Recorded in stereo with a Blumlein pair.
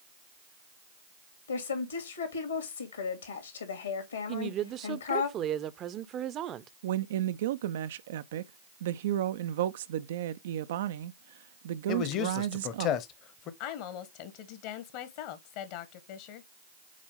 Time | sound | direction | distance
1.5 | a woman speaking | 70° left | 2.5 m
4.3 | a woman speaking | 30° right | 0.8 m
6.8 | a woman speaking | 60° right | 0.6 m
11.9 | a man speaking | 35° left | 1.1 m
13.6 | a woman speaking | 45° left | 1.4 m